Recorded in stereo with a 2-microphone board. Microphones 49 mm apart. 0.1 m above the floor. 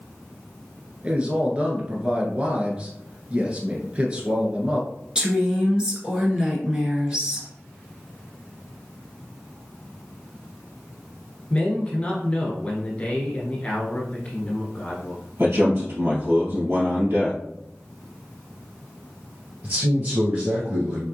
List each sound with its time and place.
1.0 s a man speaking: 25° right (ahead or behind), 1.1 m
5.2 s a woman speaking: 20° right (ahead or behind), 1.2 m
11.5 s a man speaking: 25° left (ahead or behind), 1.2 m
15.4 s a man speaking: 55° right (ahead or behind), 2 m
19.6 s a man speaking: 30° right (ahead or behind), 2 m